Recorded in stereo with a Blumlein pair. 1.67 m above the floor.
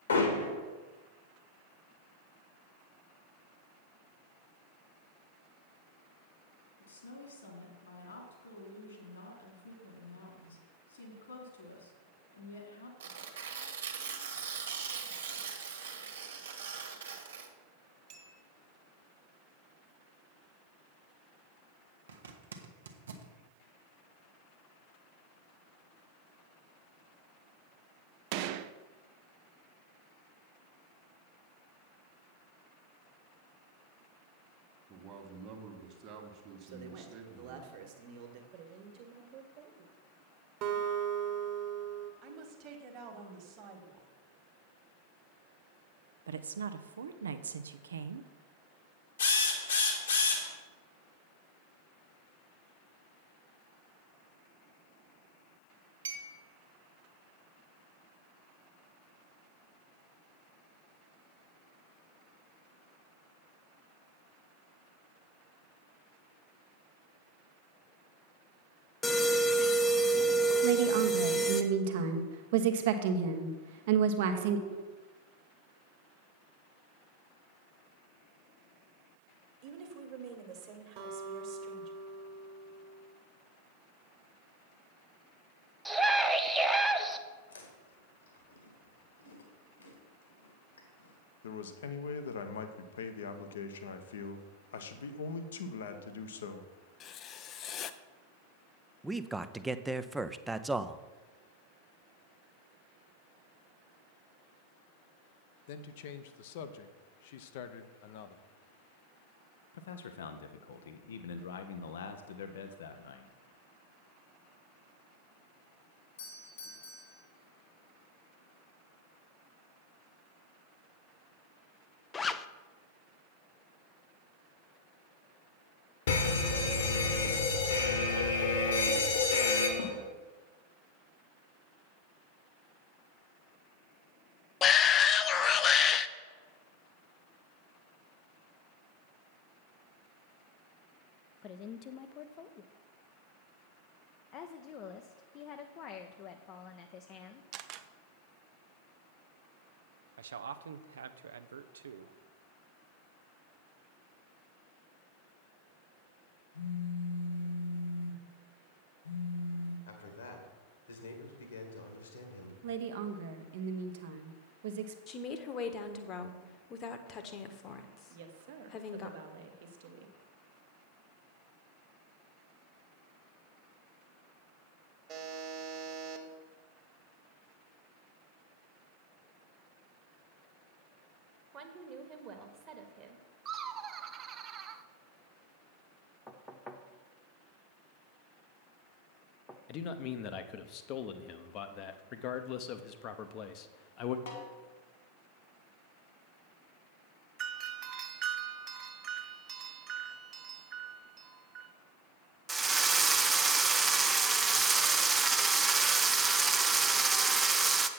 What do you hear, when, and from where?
0.1 s hammering: 70° left, 2 m
6.8 s a woman speaking: 70° left, 2.5 m
13.0 s tearing paper: 65° right, 1.5 m
18.1 s a clink: 40° right, 2.0 m
22.1 s a zipper: 70° right, 1.0 m
28.3 s a gunshot: 45° right, 0.5 m
34.9 s a man speaking: 35° right, 1.7 m
36.7 s a man speaking: 50° right, 1.6 m
38.5 s a woman speaking: 45° right, 1.7 m
40.6 s a guitar: 40° right, 1.6 m
42.2 s a woman speaking: 35° right, 1.8 m
46.3 s a woman speaking: 70° right, 0.7 m
49.2 s a drill: 65° left, 1.8 m
56.0 s a clink: 65° right, 1.7 m
69.0 s an alarm: 15° left, 0.8 m
70.6 s a woman speaking: 55° right, 1.1 m
79.6 s a woman speaking: 40° right, 1.7 m
81.0 s a guitar: 45° right, 1.8 m
85.8 s a scream: 5° right, 0.9 m
87.5 s chewing: 70° left, 2 m
91.4 s a man speaking: 60° left, 1.0 m
97.0 s writing: 30° left, 0.5 m
99.0 s a man speaking: 5° right, 0.6 m
105.7 s a man speaking: 50° left, 0.8 m
109.7 s a man speaking: 60° left, 0.7 m
116.2 s a doorbell: 60° left, 2 m
122.1 s a zipper: 15° left, 0.5 m
126.1 s a fire alarm: 60° left, 1.7 m
129.8 s a snare drum: 70° left, 1.5 m
134.6 s a shout: 25° left, 0.6 m
141.4 s a woman speaking: 35° left, 0.7 m
144.3 s a woman speaking: 40° left, 0.7 m
147.5 s a camera shutter: 40° right, 0.6 m
150.2 s a man speaking: 70° right, 0.5 m
156.5 s a phone buzzing: 70° left, 2.5 m
159.9 s a man speaking: 65° left, 1.9 m
162.6 s a woman speaking: 60° right, 1.1 m
165.1 s a woman speaking: 30° left, 1.2 m
168.1 s a woman speaking: 55° right, 1.2 m
175.1 s a buzzer: 30° right, 1.5 m
181.5 s a woman speaking: 30° right, 1.4 m
183.4 s laughter: 30° right, 0.8 m
186.3 s knocking: 5° left, 1.1 m
189.7 s a man speaking: 40° left, 0.9 m
194.3 s a snare drum: 55° left, 2 m
197.4 s a doorbell: 30° right, 1.1 m
202.5 s a drill: 15° right, 0.6 m